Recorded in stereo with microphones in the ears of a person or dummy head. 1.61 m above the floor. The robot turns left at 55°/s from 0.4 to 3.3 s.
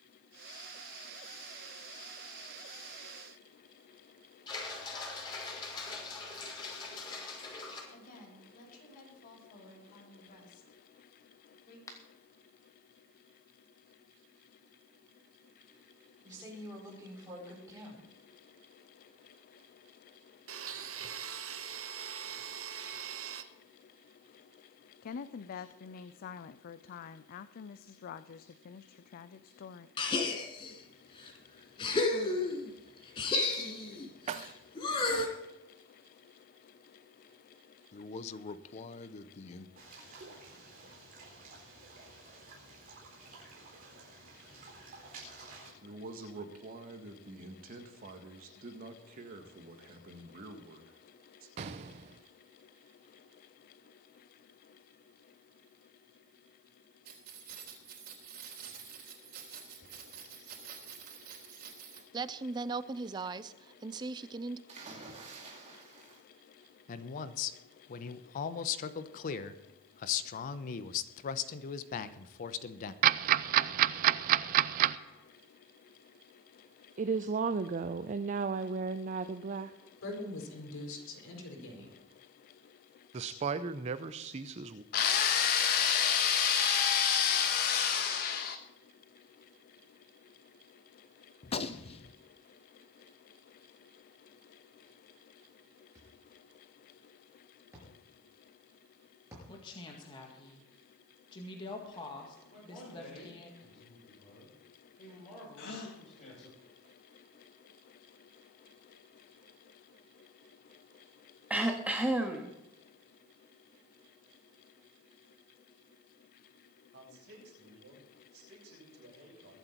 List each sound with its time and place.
4.5 s a splash: 25° left (ahead or behind), 5.5 m
7.9 s a woman speaking: 50° left (ahead or behind), 6.5 m
11.9 s a finger snap: 20° left (ahead or behind), 1.9 m
16.2 s a woman speaking: 20° right (ahead or behind), 7.5 m
20.5 s a blender: 80° right, 1.0 m
25.0 s a woman speaking: 50° left (ahead or behind), 0.5 m
30.0 s a gasp: 30° left (ahead or behind), 3 m
34.3 s keys jangling: 30° right (ahead or behind), 0.5 m
37.9 s a man speaking: 40° left (ahead or behind), 0.9 m
39.8 s a bird: 50° right (ahead or behind), 4 m
45.8 s a man speaking: 50° right (ahead or behind), 1.8 m
51.6 s an explosion: 35° right (ahead or behind), 0.6 m
57.0 s keys jangling: 60° right (ahead or behind), 3.5 m
62.1 s a woman speaking: 25° right (ahead or behind), 0.6 m
64.7 s a splash: 40° right (ahead or behind), 2.5 m
66.9 s a man speaking: 50° left (ahead or behind), 1.0 m
73.0 s ticking: 50° right (ahead or behind), 0.5 m
77.0 s a woman speaking: 45° right (ahead or behind), 0.6 m
80.0 s a woman speaking: 75° left (ahead or behind), 4.5 m
83.1 s a man speaking: 30° right (ahead or behind), 0.7 m
84.9 s a drill: 45° left (ahead or behind), 1.1 m
91.4 s a gunshot: 35° left (ahead or behind), 0.7 m
96.0 s a thud: 15° right (ahead or behind), 6 m
99.5 s a woman speaking: 25° left (ahead or behind), 2.0 m
102.5 s a man speaking: 40° left (ahead or behind), 8 m
105.6 s a gasp: 70° left (ahead or behind), 2.5 m
111.5 s throat clearing: 5° right (ahead or behind), 1.3 m
116.9 s a man speaking: 60° right (ahead or behind), 7.5 m